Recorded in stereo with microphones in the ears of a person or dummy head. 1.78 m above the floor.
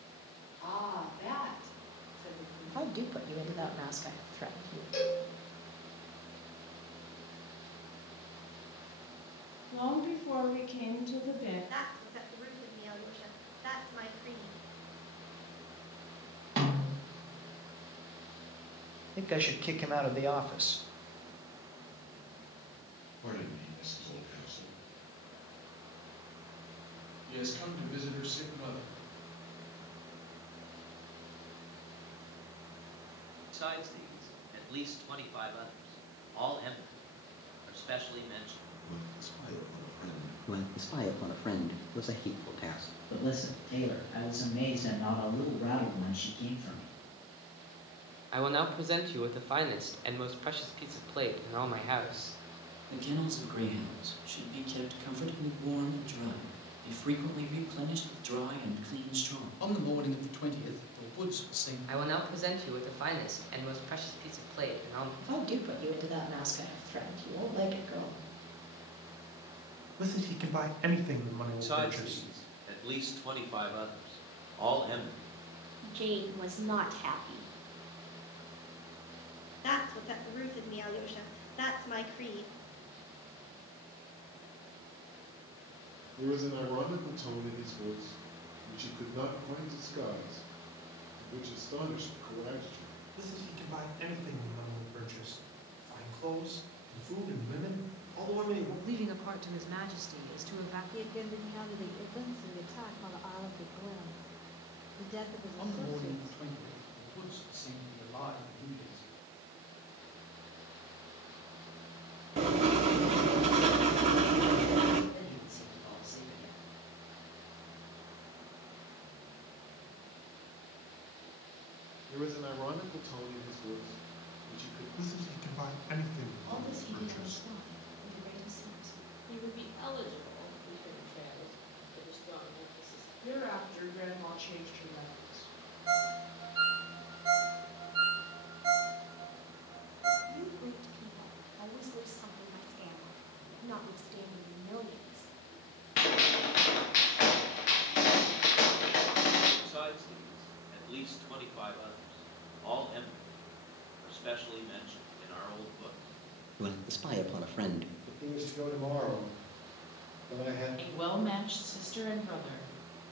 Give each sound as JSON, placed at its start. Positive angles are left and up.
{"t": 0.6, "sound": "a woman speaking", "side_deg": 65, "distance_m": 3.5}
{"t": 2.7, "sound": "a woman speaking", "side_deg": -15, "distance_m": 0.6}
{"t": 4.9, "sound": "a cowbell", "side_deg": 50, "distance_m": 4.0}
{"t": 9.7, "sound": "a woman speaking", "side_deg": 80, "distance_m": 3.0}
{"t": 11.7, "sound": "a woman speaking", "side_deg": -50, "distance_m": 1.2}
{"t": 16.6, "sound": "a snare drum", "side_deg": -35, "distance_m": 2.0}
{"t": 19.2, "sound": "a man speaking", "side_deg": -10, "distance_m": 0.7}
{"t": 23.2, "sound": "a man speaking", "side_deg": 65, "distance_m": 2.0}
{"t": 27.3, "sound": "a man speaking", "side_deg": -30, "distance_m": 3.0}
{"t": 33.5, "sound": "a man speaking", "side_deg": -50, "distance_m": 1.0}
{"t": 38.9, "sound": "a man speaking", "side_deg": 70, "distance_m": 2.5}
{"t": 40.5, "sound": "a man speaking", "side_deg": 20, "distance_m": 0.5}
{"t": 43.1, "sound": "a man speaking", "side_deg": 75, "distance_m": 2.5}
{"t": 48.3, "sound": "a man speaking", "side_deg": -25, "distance_m": 0.7}
{"t": 52.9, "sound": "a man speaking", "side_deg": -70, "distance_m": 1.7}
{"t": 59.6, "sound": "a man speaking", "side_deg": 85, "distance_m": 1.6}
{"t": 61.9, "sound": "a man speaking", "side_deg": -65, "distance_m": 1.4}
{"t": 65.2, "sound": "a woman speaking", "side_deg": -70, "distance_m": 2.5}
{"t": 70.0, "sound": "a man speaking", "side_deg": -45, "distance_m": 0.9}
{"t": 71.6, "sound": "a man speaking", "side_deg": -20, "distance_m": 0.9}
{"t": 75.8, "sound": "a woman speaking", "side_deg": -30, "distance_m": 0.7}
{"t": 79.6, "sound": "a woman speaking", "side_deg": 40, "distance_m": 1.3}
{"t": 86.2, "sound": "a man speaking", "side_deg": -35, "distance_m": 1.3}
{"t": 93.2, "sound": "a man speaking", "side_deg": -50, "distance_m": 3.5}
{"t": 98.8, "sound": "a woman speaking", "side_deg": -60, "distance_m": 0.6}
{"t": 100.9, "sound": "a woman speaking", "side_deg": 5, "distance_m": 0.6}
{"t": 105.6, "sound": "a man speaking", "side_deg": 15, "distance_m": 2.0}
{"t": 112.4, "sound": "writing", "side_deg": -30, "distance_m": 0.6}
{"t": 115.1, "sound": "a man speaking", "side_deg": 70, "distance_m": 3.5}
{"t": 122.1, "sound": "a man speaking", "side_deg": -10, "distance_m": 1.0}
{"t": 125.0, "sound": "a man speaking", "side_deg": 70, "distance_m": 1.5}
{"t": 126.5, "sound": "a woman speaking", "side_deg": -70, "distance_m": 4.0}
{"t": 129.3, "sound": "a woman speaking", "side_deg": 35, "distance_m": 3.0}
{"t": 133.2, "sound": "a woman speaking", "side_deg": 65, "distance_m": 4.0}
{"t": 135.9, "sound": "a ringtone", "side_deg": -20, "distance_m": 0.8}
{"t": 140.3, "sound": "a woman speaking", "side_deg": -55, "distance_m": 1.1}
{"t": 146.0, "sound": "a gunshot", "side_deg": 45, "distance_m": 0.9}
{"t": 149.7, "sound": "a man speaking", "side_deg": 0, "distance_m": 1.7}
{"t": 156.6, "sound": "a man speaking", "side_deg": -40, "distance_m": 0.7}
{"t": 158.2, "sound": "a man speaking", "side_deg": -10, "distance_m": 2.5}
{"t": 160.8, "sound": "a woman speaking", "side_deg": 5, "distance_m": 2.0}